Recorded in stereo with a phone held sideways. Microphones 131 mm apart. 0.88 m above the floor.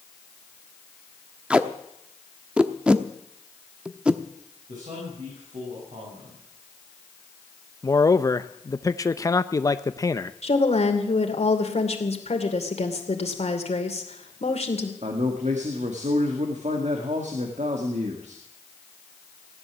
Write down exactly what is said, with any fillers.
The sun beat full upon them. Moreover, the picture cannot be like the painter. Chauvelin, who had all the Frenchman's prejudice against the despised race, motioned to... I know places where soldiers wouldn't find that horse in a thousand years.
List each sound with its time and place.
1.5 s tape being pulled: 10° right (ahead or behind), 0.8 m
4.7 s a man speaking: 80° right, 8 m
7.8 s a man speaking: 25° left (ahead or behind), 0.6 m
10.4 s a woman speaking: 60° left (ahead or behind), 2.5 m
15.0 s a man speaking: 70° right (ahead or behind), 1.8 m